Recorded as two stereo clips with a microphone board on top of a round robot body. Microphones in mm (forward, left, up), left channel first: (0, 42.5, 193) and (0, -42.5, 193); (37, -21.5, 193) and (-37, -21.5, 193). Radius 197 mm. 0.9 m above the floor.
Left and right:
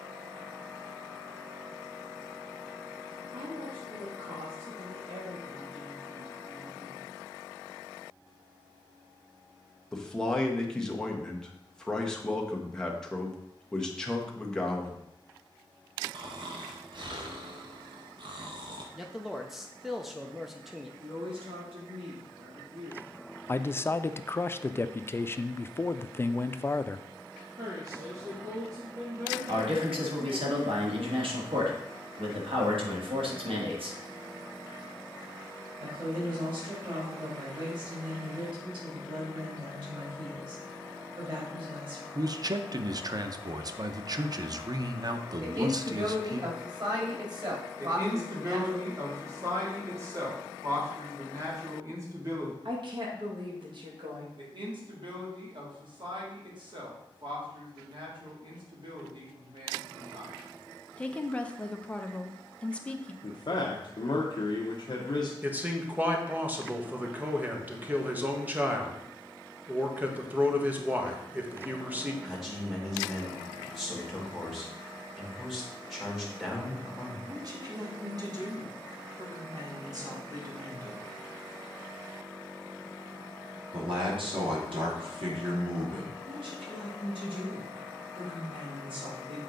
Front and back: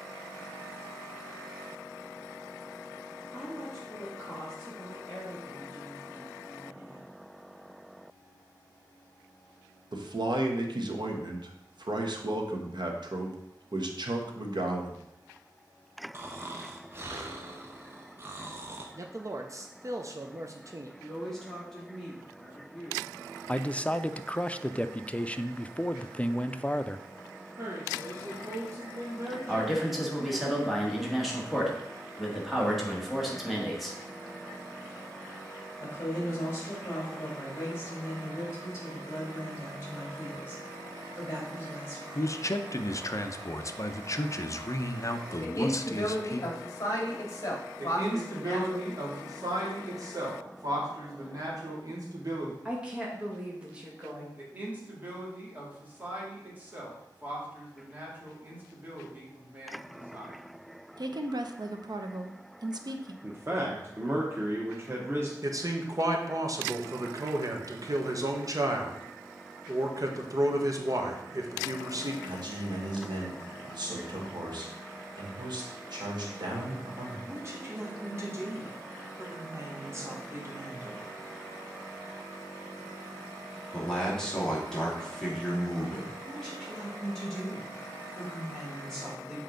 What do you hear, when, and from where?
3.3 s a woman speaking: 90° right, 2.5 m
9.9 s a man speaking: 175° left, 1.2 m
16.1 s snoring: 120° right, 0.6 m
18.9 s a man speaking: 175° right, 0.8 m
21.0 s a woman speaking: 85° right, 3 m
23.5 s a man speaking: 55° left, 0.6 m
27.6 s a woman speaking: 135° right, 1.7 m
29.5 s a man speaking: 90° right, 1.8 m
35.8 s a woman speaking: 60° right, 3.5 m
42.1 s a man speaking: 45° right, 0.7 m
45.4 s a man speaking: 50° right, 1.9 m
47.8 s a man speaking: 145° right, 2.5 m
52.6 s a woman speaking: 105° right, 2.5 m
54.4 s a man speaking: 115° right, 2.5 m
61.0 s a woman speaking: 165° left, 0.9 m
63.2 s a man speaking: 125° left, 1.0 m
65.4 s a man speaking: 155° right, 1.4 m
72.2 s a man speaking: 175° right, 2.5 m
77.3 s a woman speaking: 130° right, 2.5 m
83.7 s a man speaking: 80° right, 2.5 m
86.2 s a woman speaking: 85° right, 4.5 m